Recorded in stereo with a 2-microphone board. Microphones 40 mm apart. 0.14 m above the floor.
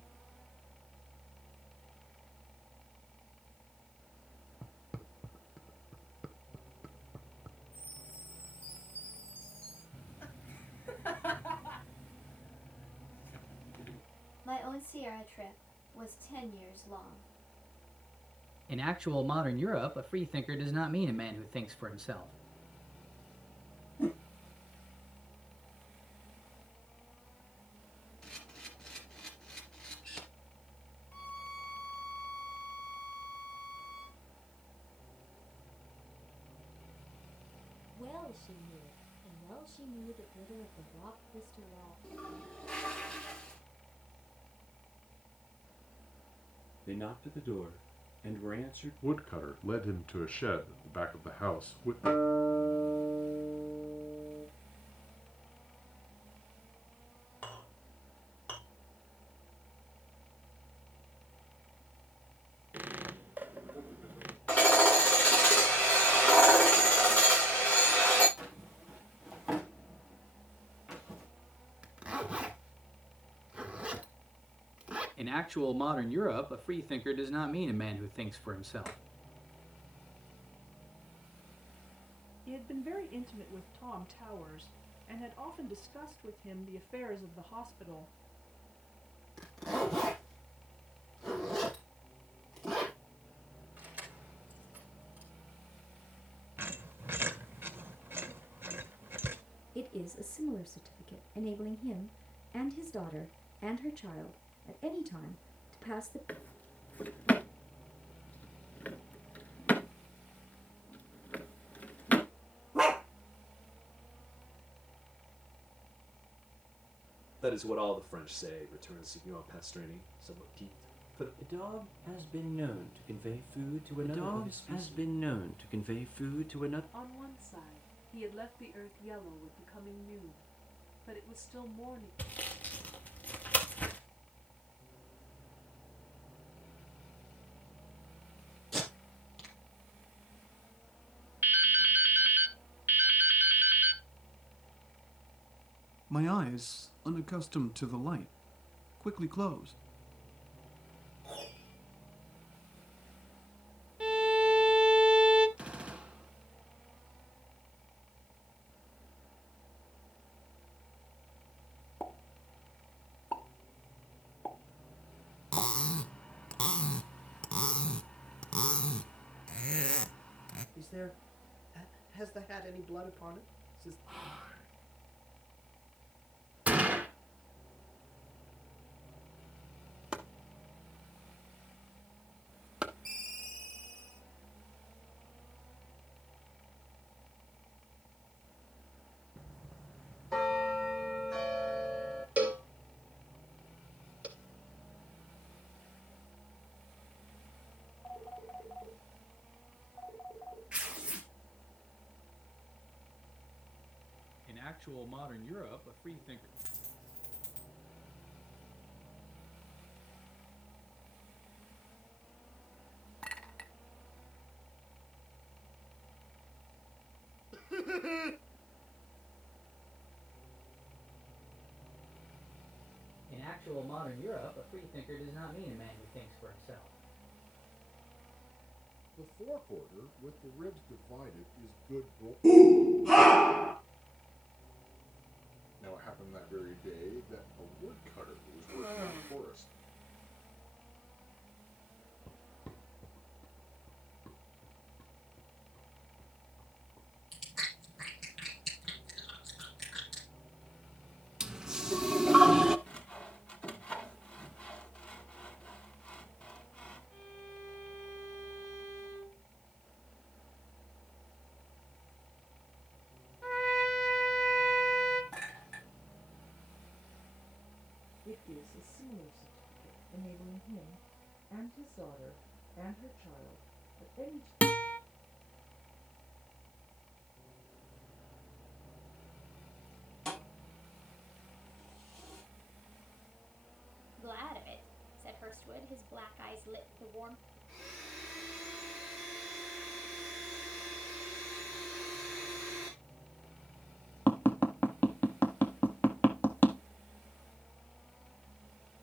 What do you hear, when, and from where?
4.6 s footsteps: 5° left (ahead or behind), 2.5 m; by 7.6 s 30° right (ahead or behind), 0.7 m
7.7 s a chime: 40° left (ahead or behind), 8.5 m
9.9 s laughter: 50° left (ahead or behind), 3 m
14.4 s a woman speaking: 45° left (ahead or behind), 6.5 m
18.7 s a man speaking: 15° right (ahead or behind), 1.3 m
24.0 s a whoosh: 45° left (ahead or behind), 6.5 m
28.2 s a camera shutter: 15° left (ahead or behind), 3 m
31.1 s a violin: 40° left (ahead or behind), 2.0 m
38.0 s a woman speaking: 10° left (ahead or behind), 5 m
42.0 s a toilet flushing: 20° left (ahead or behind), 1.8 m
46.9 s a man speaking: 50° left (ahead or behind), 6 m
49.0 s a man speaking: 30° left (ahead or behind), 1.6 m
52.0 s a guitar: 25° left (ahead or behind), 6 m
57.4 s a clink: 35° left (ahead or behind), 4 m
62.7 s a squeak: 45° right (ahead or behind), 0.7 m
64.5 s hammering: 35° left (ahead or behind), 8 m
68.4 s a drawer: 10° right (ahead or behind), 3.5 m
71.8 s a zipper: 25° right (ahead or behind), 1.8 m
75.2 s a man speaking: 5° right (ahead or behind), 1.6 m
78.8 s chopping: 10° left (ahead or behind), 6.5 m
82.5 s a woman speaking: 15° right (ahead or behind), 3 m
89.4 s a zipper: 10° left (ahead or behind), 6.5 m
93.8 s keys jangling: 35° right (ahead or behind), 4.5 m
96.6 s a squeak: 65° right (ahead or behind), 1.1 m
99.8 s a woman speaking: 15° left (ahead or behind), 2.5 m
106.3 s a drawer: 35° left (ahead or behind), 1.2 m
112.8 s a dog barking: 10° right (ahead or behind), 1.2 m
117.4 s a man speaking: 10° right (ahead or behind), 5 m
121.4 s a man speaking: 40° right (ahead or behind), 4 m
124.0 s a man speaking: 30° left (ahead or behind), 1.8 m
126.9 s a woman speaking: 20° left (ahead or behind), 9.5 m
132.2 s sawing: 40° left (ahead or behind), 1.8 m
138.7 s tape being pulled: 5° left (ahead or behind), 4 m
141.4 s dripping: 60° right (ahead or behind), 0.7 m
146.1 s a man speaking: 5° left (ahead or behind), 1.1 m
151.2 s a piano: 15° left (ahead or behind), 3.5 m
154.0 s a violin: 20° right (ahead or behind), 1.1 m
155.6 s a gunshot: 25° right (ahead or behind), 1.2 m
162.0 s a pop: 45° left (ahead or behind), 1.1 m
165.5 s cutlery clinking: 25° left (ahead or behind), 0.6 m
170.8 s a man speaking: 10° left (ahead or behind), 3.5 m
174.1 s whispering: centre (ahead or behind), 1.4 m
176.7 s a gunshot: 35° right (ahead or behind), 1.8 m
180.1 s chopping: 20° right (ahead or behind), 1.4 m
183.1 s a ringtone: 10° left (ahead or behind), 4 m
189.4 s a bell: 10° left (ahead or behind), 1.7 m
192.4 s a cowbell: 35° right (ahead or behind), 3 m
198.0 s a phone ringing: 55° left (ahead or behind), 3.5 m
200.7 s tearing paper: 25° right (ahead or behind), 2 m
204.5 s a man speaking: 5° left (ahead or behind), 2 m
206.6 s a dropped coin: 5° right (ahead or behind), 4 m
213.2 s a clink: 25° left (ahead or behind), 0.7 m
217.5 s laughter: 20° right (ahead or behind), 1.7 m
223.3 s a man speaking: 40° left (ahead or behind), 5 m
229.2 s a man speaking: 10° left (ahead or behind), 3 m
232.4 s a shout: 5° left (ahead or behind), 3 m
235.8 s a man speaking: 25° left (ahead or behind), 7 m
238.7 s a cough: 50° right (ahead or behind), 2.5 m
242.3 s footsteps: 25° left (ahead or behind), 3.5 m; by 247.1 s 30° left (ahead or behind), 6 m
247.3 s chewing: 10° left (ahead or behind), 5.5 m
251.4 s a toilet flushing: 15° right (ahead or behind), 0.8 m
252.9 s sawing: 25° left (ahead or behind), 1.7 m
257.1 s a violin: centre (ahead or behind), 3.5 m
263.4 s a trumpet: 10° left (ahead or behind), 1.7 m
265.3 s a clink: 20° left (ahead or behind), 8 m
268.2 s a woman speaking: 20° left (ahead or behind), 5.5 m
274.6 s a guitar: 35° left (ahead or behind), 0.8 m
280.2 s a thud: 15° left (ahead or behind), 7 m
284.2 s a woman speaking: 55° right (ahead or behind), 3 m
287.7 s a blender: 5° left (ahead or behind), 6.5 m
294.3 s tapping: 50° left (ahead or behind), 1.3 m